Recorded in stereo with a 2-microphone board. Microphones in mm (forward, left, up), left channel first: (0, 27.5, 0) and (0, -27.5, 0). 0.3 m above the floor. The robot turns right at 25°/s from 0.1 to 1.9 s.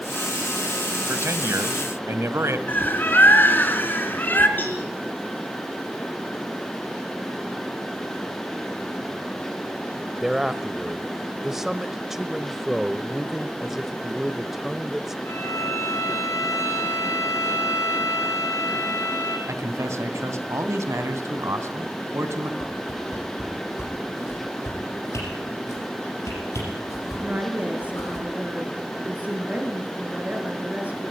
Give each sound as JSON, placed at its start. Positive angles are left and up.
{"t": 1.1, "sound": "a man speaking", "side_deg": -45, "distance_m": 2.0}
{"t": 2.7, "sound": "a bird", "side_deg": 35, "distance_m": 2.5}
{"t": 4.6, "sound": "a cowbell", "side_deg": 35, "distance_m": 9.0}
{"t": 10.2, "sound": "a man speaking", "side_deg": -5, "distance_m": 1.0}
{"t": 15.2, "sound": "a violin", "side_deg": 55, "distance_m": 3.5}
{"t": 19.5, "sound": "a man speaking", "side_deg": -55, "distance_m": 2.5}
{"t": 22.6, "sound": "a whoosh", "side_deg": 55, "distance_m": 7.0}
{"t": 27.2, "sound": "a woman speaking", "side_deg": -25, "distance_m": 5.0}